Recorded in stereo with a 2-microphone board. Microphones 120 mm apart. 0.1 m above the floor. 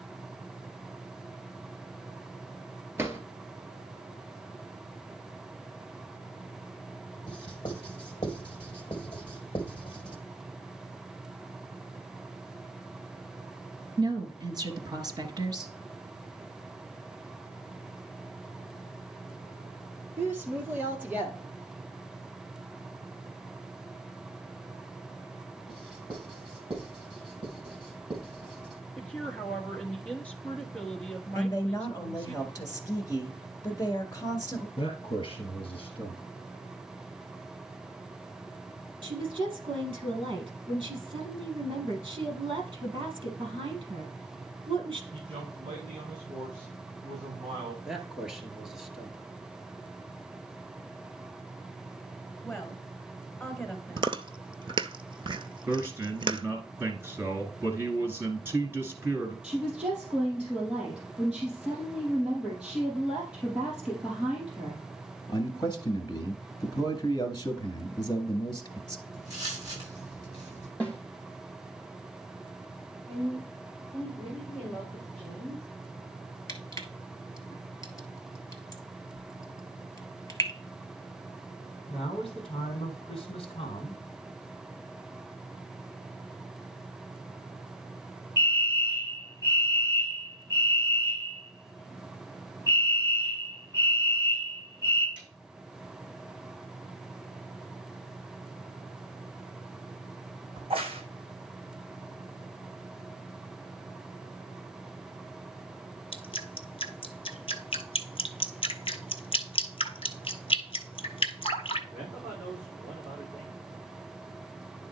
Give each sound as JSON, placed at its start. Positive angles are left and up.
{"t": 3.0, "sound": "a drawer", "side_deg": -25, "distance_m": 1.2}
{"t": 7.3, "sound": "writing", "side_deg": 40, "distance_m": 3.0}
{"t": 14.0, "sound": "a woman speaking", "side_deg": -35, "distance_m": 1.5}
{"t": 20.2, "sound": "a woman speaking", "side_deg": -15, "distance_m": 2.5}
{"t": 25.7, "sound": "writing", "side_deg": -40, "distance_m": 3.5}
{"t": 29.0, "sound": "a woman speaking", "side_deg": 10, "distance_m": 1.5}
{"t": 31.4, "sound": "a woman speaking", "side_deg": 30, "distance_m": 1.6}
{"t": 34.8, "sound": "a man speaking", "side_deg": 45, "distance_m": 1.9}
{"t": 39.0, "sound": "a woman speaking", "side_deg": -40, "distance_m": 3.0}
{"t": 45.1, "sound": "a man speaking", "side_deg": -40, "distance_m": 4.5}
{"t": 47.9, "sound": "a man speaking", "side_deg": -5, "distance_m": 1.9}
{"t": 52.4, "sound": "a woman speaking", "side_deg": 10, "distance_m": 1.3}
{"t": 54.0, "sound": "chewing", "side_deg": -45, "distance_m": 0.6}
{"t": 55.7, "sound": "a man speaking", "side_deg": -20, "distance_m": 1.6}
{"t": 59.4, "sound": "a woman speaking", "side_deg": -10, "distance_m": 3.5}
{"t": 65.3, "sound": "a man speaking", "side_deg": 35, "distance_m": 1.7}
{"t": 69.1, "sound": "footsteps", "side_deg": -30, "distance_m": 6.5}
{"t": 70.8, "sound": "a snare drum", "side_deg": 10, "distance_m": 1.6}
{"t": 73.1, "sound": "a woman speaking", "side_deg": -25, "distance_m": 5.5}
{"t": 76.5, "sound": "crushing", "side_deg": 30, "distance_m": 1.2}
{"t": 81.9, "sound": "a man speaking", "side_deg": 45, "distance_m": 3.0}
{"t": 88.4, "sound": "a fire alarm", "side_deg": -25, "distance_m": 4.5}
{"t": 95.2, "sound": "a snare drum", "side_deg": -10, "distance_m": 4.5}
{"t": 100.6, "sound": "a crack", "side_deg": -50, "distance_m": 1.5}
{"t": 106.1, "sound": "dripping", "side_deg": 50, "distance_m": 0.8}
{"t": 111.9, "sound": "a man speaking", "side_deg": -15, "distance_m": 5.0}